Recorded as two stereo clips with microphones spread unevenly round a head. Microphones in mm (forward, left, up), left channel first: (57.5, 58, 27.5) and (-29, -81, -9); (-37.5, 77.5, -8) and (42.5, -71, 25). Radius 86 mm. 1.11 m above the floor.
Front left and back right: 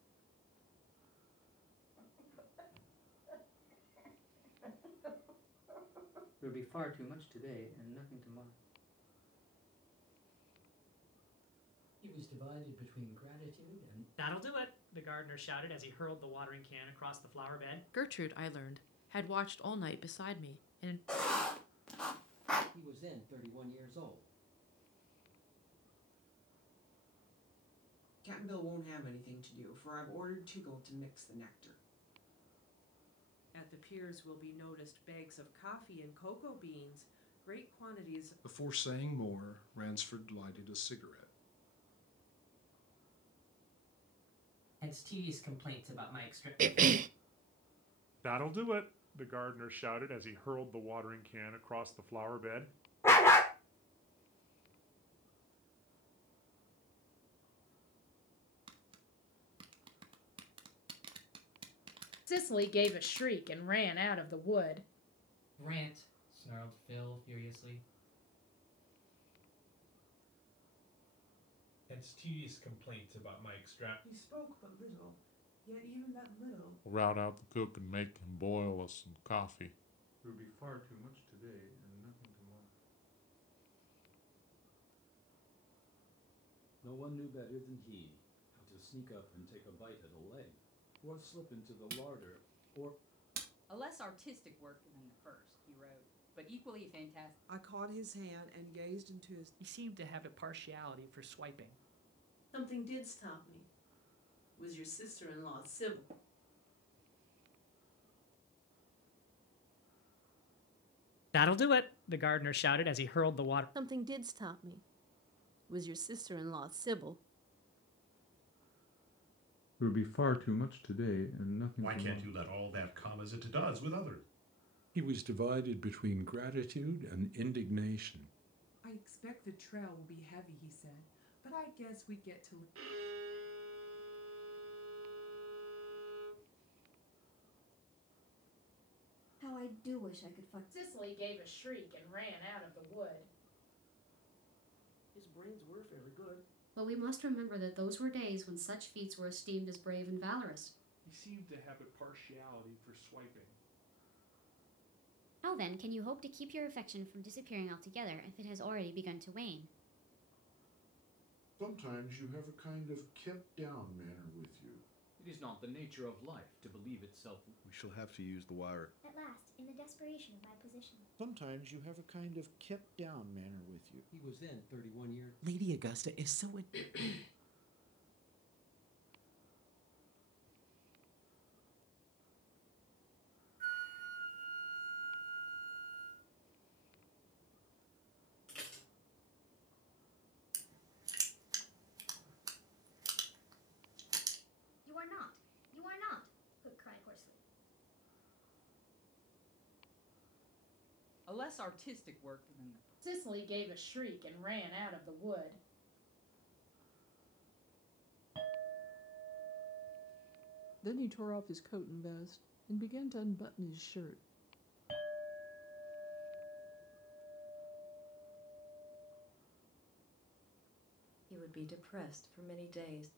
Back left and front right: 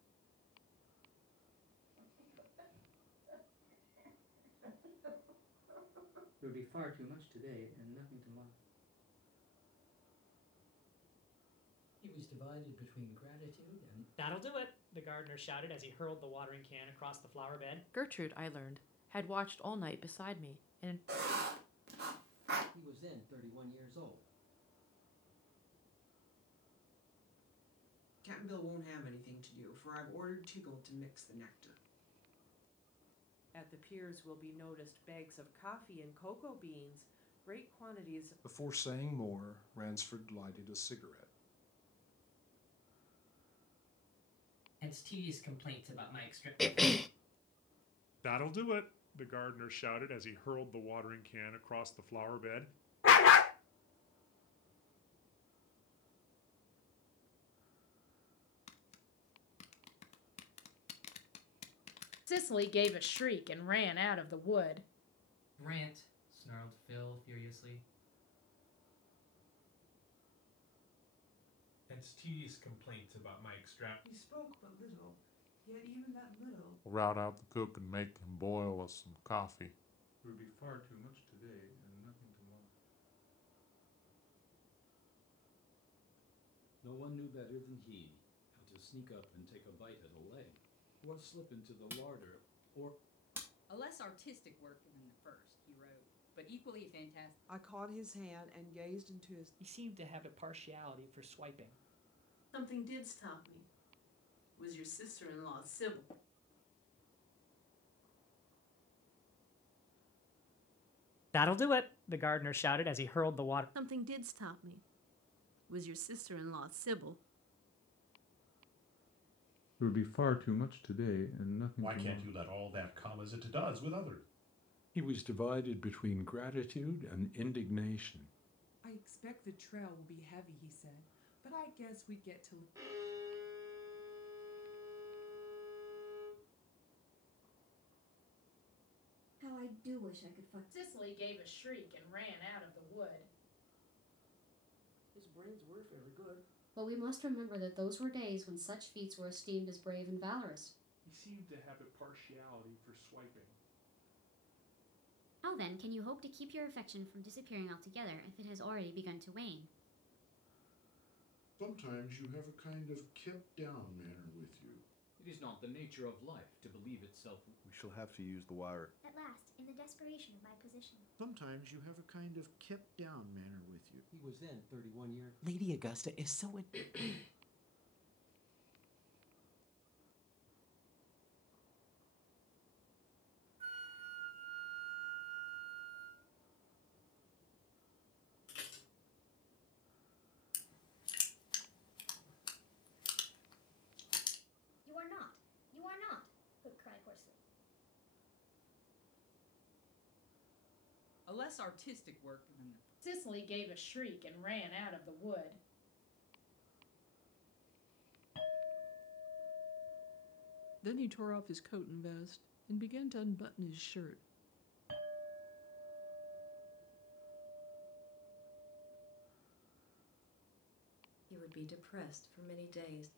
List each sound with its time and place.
2.0 s laughter: 20° right, 3.5 m; by 6.3 s 60° right, 1.0 m
6.4 s a man speaking: 25° right, 2.5 m
12.0 s a man speaking: 175° left, 3.5 m
14.2 s a man speaking: 65° left, 1.6 m
17.9 s a woman speaking: 45° left, 0.6 m
21.1 s writing: 30° right, 1.7 m
22.7 s a man speaking: 80° right, 1.4 m
28.2 s a woman speaking: 125° left, 3 m
33.5 s a woman speaking: 45° left, 1.4 m
38.4 s a man speaking: 50° left, 1.0 m
44.8 s a man speaking: 160° left, 5 m
46.6 s a cough: 155° right, 0.5 m
48.2 s a man speaking: 160° left, 0.8 m
53.0 s a dog barking: 120° left, 1.0 m
58.7 s tapping: 175° left, 0.8 m
62.3 s a woman speaking: 100° left, 0.8 m
65.6 s a man speaking: 115° left, 5 m
71.9 s a man speaking: 115° left, 5 m
74.0 s a woman speaking: 135° left, 4.5 m
76.8 s a man speaking: 85° left, 0.5 m
80.2 s a man speaking: 160° left, 3 m
86.8 s a man speaking: 135° left, 1.0 m
91.9 s a camera shutter: 145° right, 1.7 m
93.7 s a woman speaking: 150° left, 1.6 m
97.5 s a woman speaking: 150° right, 1.0 m
99.6 s a man speaking: 120° right, 0.8 m
102.5 s a woman speaking: 115° left, 3.5 m
106.1 s tapping: straight behind, 1.9 m
111.3 s a man speaking: 60° left, 0.6 m
113.8 s a woman speaking: 55° right, 0.6 m
119.8 s a man speaking: 90° left, 0.6 m
121.8 s a man speaking: 125° right, 2.5 m
125.0 s a man speaking: 160° right, 0.8 m
128.8 s a woman speaking: 100° left, 1.3 m
132.8 s a violin: 130° right, 1.3 m
139.4 s a woman speaking: 15° right, 1.8 m
140.7 s a woman speaking: 135° left, 4.5 m
145.2 s a man speaking: straight ahead, 1.8 m
146.8 s a woman speaking: 130° right, 1.8 m
151.1 s a man speaking: 95° right, 1.7 m
155.4 s a woman speaking: 90° right, 0.9 m
161.6 s a man speaking: 160° left, 4 m
165.2 s a man speaking: 155° left, 1.4 m
167.6 s a man speaking: 55° left, 0.6 m
169.0 s a woman speaking: 115° left, 1.9 m
171.2 s a man speaking: 70° right, 0.8 m
174.1 s a man speaking: 15° left, 1.1 m
175.4 s a woman speaking: 150° right, 0.6 m
176.7 s a cough: 35° left, 1.1 m
183.6 s a flute: 85° right, 0.7 m
188.5 s dishes clattering: 145° left, 4 m
190.5 s crushing: 175° left, 1.1 m
194.9 s a woman speaking: 70° left, 1.8 m
201.3 s a woman speaking: 145° left, 1.4 m
203.0 s a woman speaking: 170° left, 1.9 m
208.3 s a clink: 165° left, 4.5 m
210.8 s a woman speaking: 130° left, 0.6 m
214.9 s a clink: 75° right, 4 m
221.3 s a woman speaking: 145° left, 1.6 m